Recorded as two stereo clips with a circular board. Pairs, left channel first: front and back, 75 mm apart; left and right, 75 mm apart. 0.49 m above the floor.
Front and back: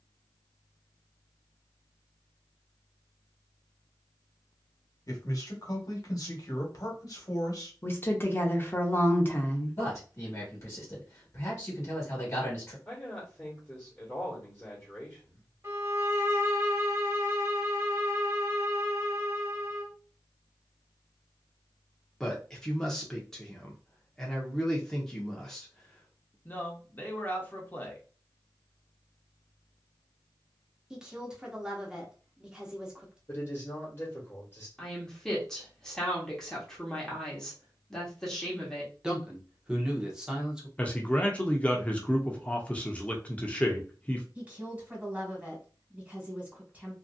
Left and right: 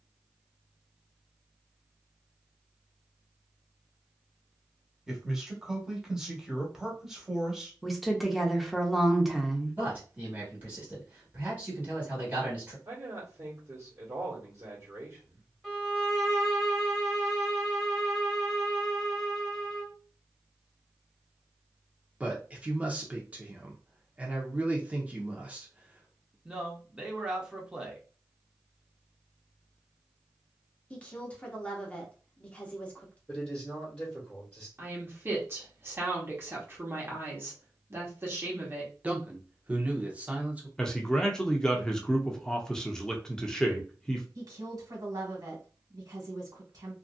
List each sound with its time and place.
5.1 s a man speaking: 10° right, 1.2 m
7.8 s a woman speaking: 5° right, 0.7 m
9.8 s a man speaking: 35° right, 1.5 m
12.8 s a man speaking: 70° right, 1.6 m
15.6 s a violin: 175° left, 1.7 m
22.2 s a man speaking: 70° right, 0.7 m
26.4 s a man speaking: 25° right, 0.9 m
30.9 s a woman speaking: 120° left, 1.0 m
33.3 s a man speaking: 25° left, 1.5 m
34.8 s a woman speaking: 75° right, 1.3 m
39.0 s a man speaking: 120° right, 0.8 m
40.8 s a man speaking: 30° left, 0.6 m
44.4 s a woman speaking: 115° right, 1.4 m